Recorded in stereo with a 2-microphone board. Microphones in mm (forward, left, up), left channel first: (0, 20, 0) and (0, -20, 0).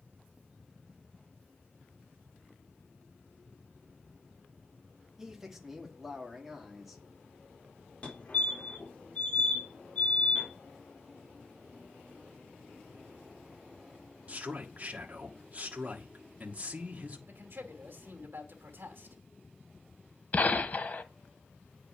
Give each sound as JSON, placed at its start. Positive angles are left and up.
{"t": 5.2, "sound": "a man speaking", "side_deg": -10, "distance_m": 1.5}
{"t": 8.0, "sound": "a fire alarm", "side_deg": 30, "distance_m": 4.0}
{"t": 14.3, "sound": "a man speaking", "side_deg": -40, "distance_m": 1.5}
{"t": 17.3, "sound": "a man speaking", "side_deg": -65, "distance_m": 2.5}
{"t": 20.3, "sound": "a gunshot", "side_deg": 40, "distance_m": 0.9}